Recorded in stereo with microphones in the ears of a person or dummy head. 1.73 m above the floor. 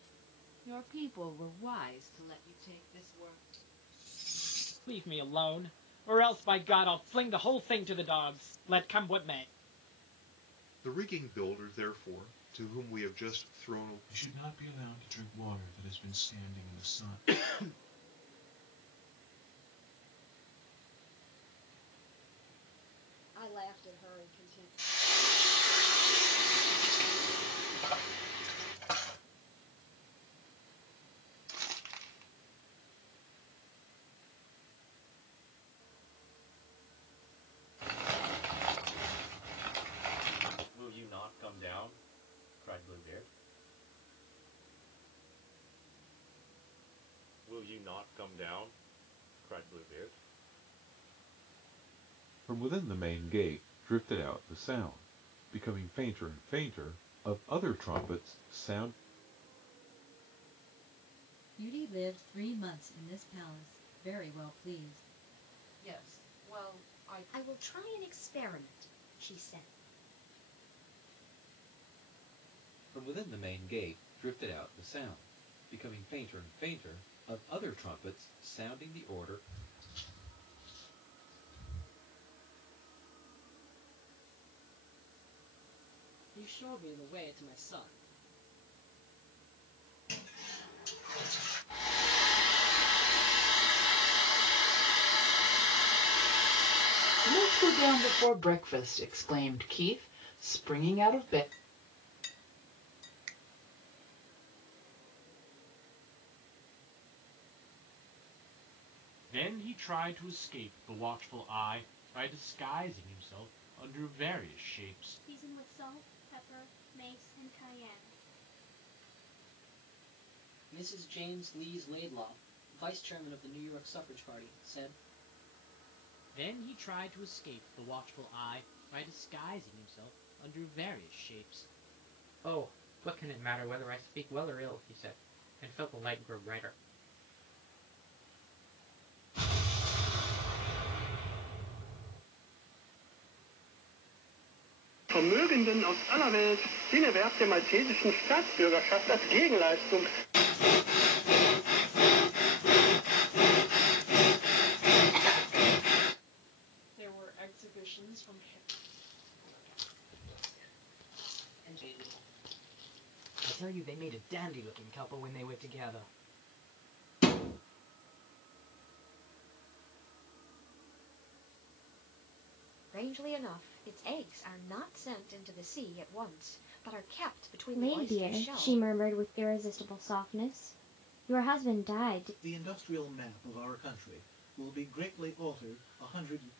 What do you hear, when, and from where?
0.7 s a woman speaking: 30° right (ahead or behind), 0.8 m; by 3.4 s 65° left (ahead or behind), 1.9 m
3.5 s cutlery clinking: centre (ahead or behind), 1.4 m
4.9 s a man speaking: 35° left (ahead or behind), 0.7 m
10.8 s a man speaking: 50° left (ahead or behind), 1.1 m
14.1 s a man speaking: 65° left (ahead or behind), 2.0 m
17.3 s a cough: 65° left (ahead or behind), 1.3 m
23.4 s a woman speaking: 30° left (ahead or behind), 1.9 m
24.8 s frying: 20° left (ahead or behind), 1.4 m
27.8 s a dropped coin: 10° left (ahead or behind), 3.5 m
31.5 s crumpling: 15° right (ahead or behind), 0.9 m
37.8 s crumpling: 15° right (ahead or behind), 1.3 m
40.7 s a man speaking: 20° left (ahead or behind), 4 m
47.5 s a man speaking: 10° right (ahead or behind), 1.3 m
52.5 s a man speaking: 10° right (ahead or behind), 0.5 m
57.9 s knocking: 20° left (ahead or behind), 0.6 m
61.6 s a woman speaking: 65° left (ahead or behind), 2 m
65.8 s a woman speaking: 10° left (ahead or behind), 3.5 m
67.3 s a woman speaking: 50° left (ahead or behind), 1.3 m
72.9 s a man speaking: 35° left (ahead or behind), 2.5 m
79.5 s footsteps: 15° left (ahead or behind), 2.5 m; by 82.0 s 45° left (ahead or behind), 2.5 m
86.3 s a man speaking: 45° left (ahead or behind), 3 m
90.1 s a toilet flushing: 50° left (ahead or behind), 1.5 m
91.7 s a hair dryer: 35° left (ahead or behind), 2.5 m
97.2 s a woman speaking: 20° left (ahead or behind), 3.5 m
101.5 s a clink: 60° left (ahead or behind), 2 m
103.3 s a finger snap: 40° right (ahead or behind), 0.8 m
109.3 s a man speaking: 15° right (ahead or behind), 1.8 m
115.3 s a woman speaking: 25° left (ahead or behind), 3.5 m
120.7 s a man speaking: 35° left (ahead or behind), 3.5 m
126.3 s a man speaking: 50° left (ahead or behind), 0.7 m
132.4 s a man speaking: 10° right (ahead or behind), 3 m
139.4 s an explosion: 30° left (ahead or behind), 4 m
145.1 s a man speaking: 15° right (ahead or behind), 0.6 m
150.3 s breathing: 40° left (ahead or behind), 0.6 m
155.1 s a cough: 5° right (ahead or behind), 1.6 m
157.0 s a woman speaking: 25° left (ahead or behind), 1.8 m
158.7 s chewing: 45° left (ahead or behind), 0.9 m
163.4 s a man speaking: 10° right (ahead or behind), 2.5 m
167.2 s a thud: 40° left (ahead or behind), 2 m
172.9 s a woman speaking: 10° left (ahead or behind), 1.1 m
177.8 s a woman speaking: 15° left (ahead or behind), 0.6 m
182.4 s a man speaking: 35° left (ahead or behind), 2.5 m